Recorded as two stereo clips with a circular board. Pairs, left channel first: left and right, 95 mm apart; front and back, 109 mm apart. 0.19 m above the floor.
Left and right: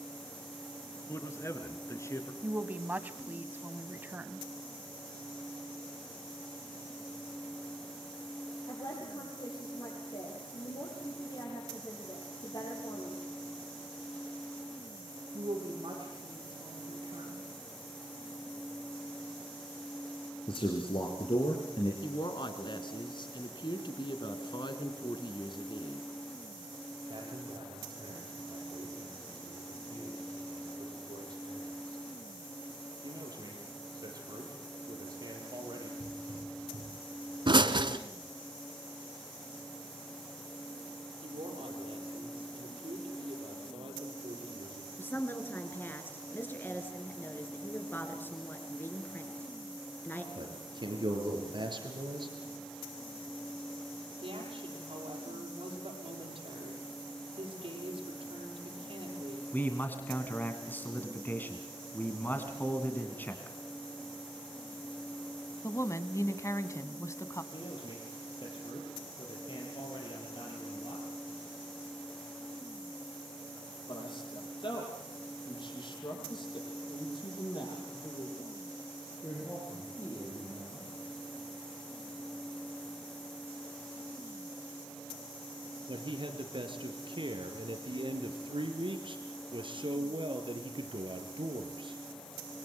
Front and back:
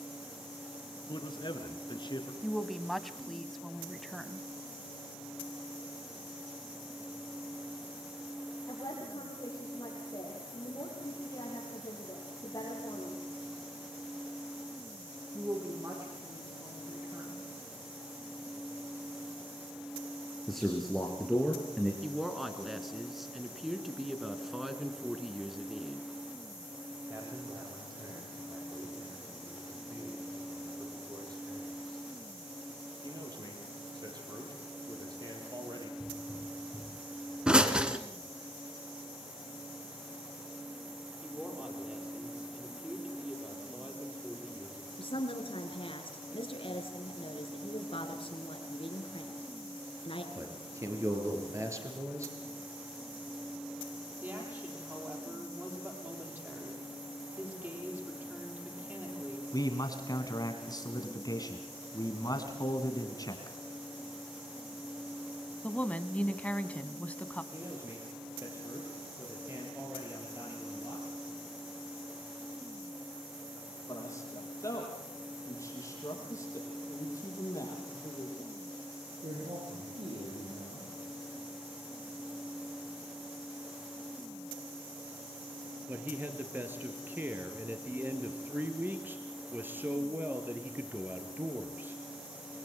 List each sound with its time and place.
1.1 s a man speaking: 35° left, 2.5 m
2.4 s a woman speaking: 90° right, 1.0 m
8.7 s a woman speaking: 55° left, 5 m
15.3 s a woman speaking: 125° right, 10 m
20.5 s a man speaking: 90° left, 3 m
22.0 s a woman speaking: 95° left, 2 m
27.1 s a man speaking: 130° right, 8 m
33.0 s a man speaking: 135° right, 5 m
36.0 s a pop: 100° right, 1.6 m
41.2 s a woman speaking: 100° right, 5.5 m
45.0 s a woman speaking: 25° left, 3 m
50.4 s a man speaking: 120° right, 4.5 m
54.2 s a woman speaking: 110° right, 6.5 m
59.5 s a man speaking: 30° left, 2 m
65.6 s a woman speaking: 70° left, 1.2 m
67.5 s a man speaking: 115° left, 4.5 m
73.9 s a man speaking: 60° left, 7 m
79.2 s a man speaking: 160° left, 6 m
85.9 s a man speaking: 110° right, 3 m